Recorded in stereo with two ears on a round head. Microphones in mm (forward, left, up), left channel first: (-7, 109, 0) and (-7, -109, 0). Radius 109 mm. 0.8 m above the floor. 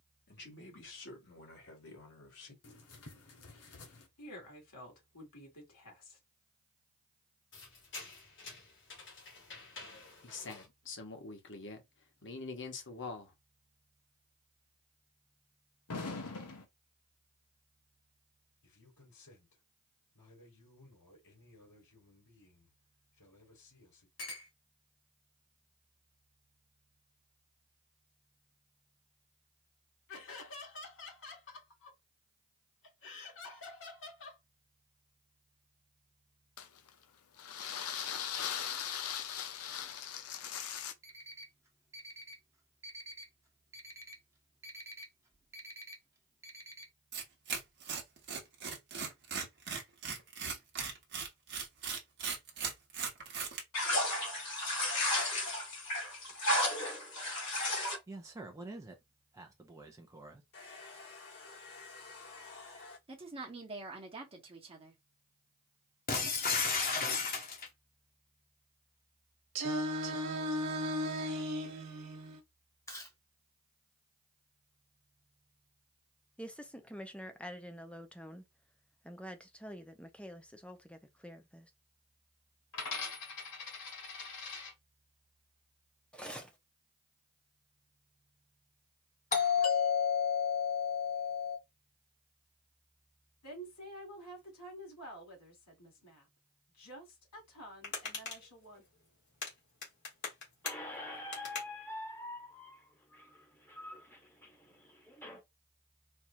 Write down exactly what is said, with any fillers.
and you may be certain what I have the honor of seeing. Here, I felt, would be the test. He sat, somewhat weakly yet, leaning against the wall. If you consent, neither you nor any other human being shall ever see us again. Yes, sir, what is it? Asked the boys in chorus. That does not mean they are unadapted to each other. Time. The assistant commissioner added in a low tone, I'm glad to tell you that Michaelis is altogether clear of this. Then say I will have the tongue as well, Withers, said Miss Mapp. Just a tongue, and then I shall want...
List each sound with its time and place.
0.3 s a man speaking: 50° left (ahead or behind), 2 m; by 2.5 s 65° left (ahead or behind), 3 m
2.6 s writing: 60° left (ahead or behind), 1.3 m
4.2 s a woman speaking: 70° left (ahead or behind), 1.9 m
7.5 s a squeak: 50° left (ahead or behind), 1.9 m
10.2 s a man speaking: 50° left (ahead or behind), 1.1 m
15.9 s an explosion: 65° left (ahead or behind), 0.9 m
18.6 s a man speaking: 80° left, 3 m
24.2 s a clink: 60° left (ahead or behind), 1.3 m
30.1 s laughter: 55° left (ahead or behind), 1.6 m
36.6 s crumpling: 60° left (ahead or behind), 0.6 m
41.0 s an alarm clock: 10° right (ahead or behind), 1.0 m
47.1 s tearing paper: 50° right (ahead or behind), 1.3 m
53.7 s a splash: 75° left (ahead or behind), 3 m
58.1 s a man speaking: 15° right (ahead or behind), 0.6 m
60.5 s a hair dryer: 65° left (ahead or behind), 2.5 m
63.1 s a woman speaking: 25° right (ahead or behind), 1.2 m
66.1 s breaking glass: 40° left (ahead or behind), 1.0 m
69.5 s singing: 75° right (ahead or behind), 1.2 m
72.9 s chewing: 15° left (ahead or behind), 1.1 m
76.4 s a woman speaking: 5° left (ahead or behind), 0.6 m
82.7 s a dropped coin: 85° left, 2 m
86.1 s cutlery clinking: 5° left (ahead or behind), 0.8 m
89.3 s a doorbell: 35° left (ahead or behind), 1.8 m
93.4 s a woman speaking: 75° left (ahead or behind), 2 m
97.8 s tapping: 50° left (ahead or behind), 1.7 m
100.6 s a squeak: 10° left (ahead or behind), 1.1 m